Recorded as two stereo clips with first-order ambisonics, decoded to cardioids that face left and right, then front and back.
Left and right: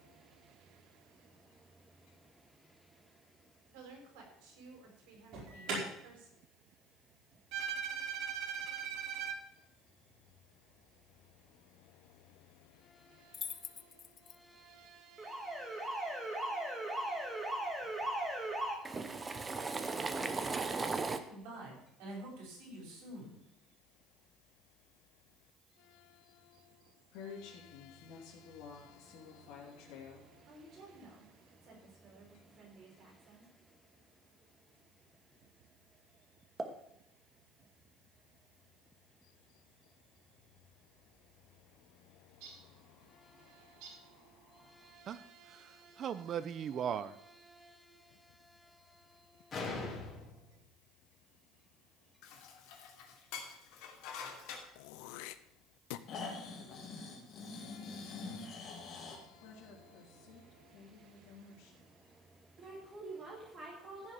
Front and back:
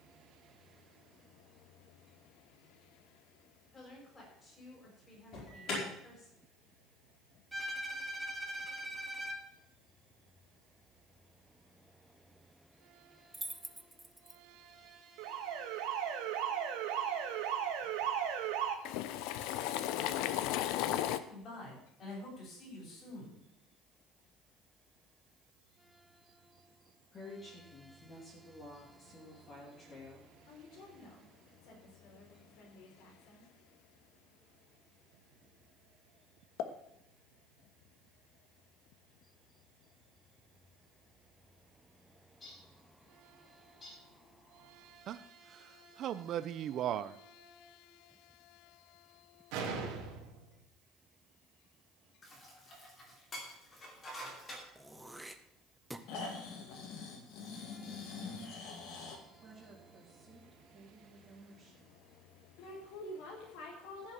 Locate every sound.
3.7 s a woman speaking: 70° right, 6 m
5.3 s an alarm: 50° right, 5.5 m
7.5 s a violin: 95° right, 1.5 m
13.3 s keys jangling: 100° left, 0.5 m
15.2 s an alarm: 170° right, 1.9 m
18.9 s boiling: 15° right, 0.8 m
21.3 s a man speaking: 60° right, 8.5 m
27.1 s a woman speaking: 65° left, 3 m
30.4 s a woman speaking: 35° right, 6 m
36.6 s a pop: 15° right, 1.2 m
42.4 s a bird: 70° right, 5 m
45.1 s a man speaking: 140° right, 0.6 m
49.5 s an explosion: 155° left, 3 m
52.2 s dishes clattering: 70° left, 3 m
54.8 s throat clearing: 90° left, 0.7 m
56.1 s snoring: 35° left, 2.5 m
59.3 s a woman speaking: 105° left, 3.5 m
62.6 s a woman speaking: 30° right, 2.5 m